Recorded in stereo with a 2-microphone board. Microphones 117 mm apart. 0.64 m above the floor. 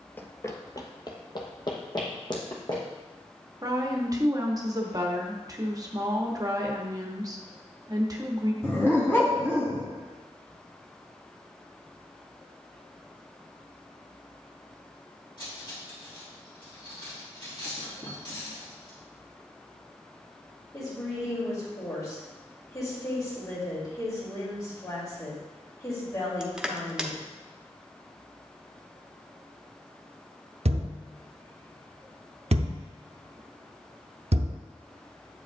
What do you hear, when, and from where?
0.2 s running footsteps: 15° left (ahead or behind), 0.6 m; by 2.8 s 40° left (ahead or behind), 1.9 m
3.6 s a woman speaking: 30° right (ahead or behind), 0.8 m
8.6 s a dog barking: 20° left (ahead or behind), 1.5 m
15.4 s cutlery clinking: 40° left (ahead or behind), 2.5 m
20.7 s a woman speaking: 30° left (ahead or behind), 2.5 m
26.4 s crushing: 5° right (ahead or behind), 0.7 m
30.6 s a thud: 60° right (ahead or behind), 0.5 m